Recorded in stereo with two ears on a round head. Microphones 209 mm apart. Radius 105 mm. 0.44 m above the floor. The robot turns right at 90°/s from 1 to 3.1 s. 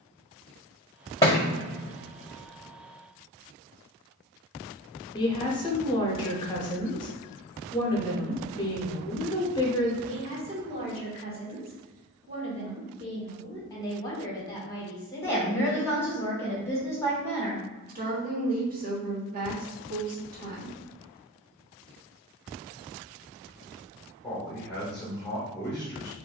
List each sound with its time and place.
1.2 s a thud: 15° left (ahead or behind), 1.8 m; by 1.5 s 5° right (ahead or behind), 1.8 m
5.1 s a woman speaking: 20° left (ahead or behind), 0.8 m
10.1 s a woman speaking: 25° right (ahead or behind), 1.3 m
13.7 s a woman speaking: 15° left (ahead or behind), 1.2 m
15.2 s a woman speaking: 10° left (ahead or behind), 1.4 m
17.9 s a woman speaking: 40° right (ahead or behind), 1.0 m
24.2 s a man speaking: 5° left (ahead or behind), 1.1 m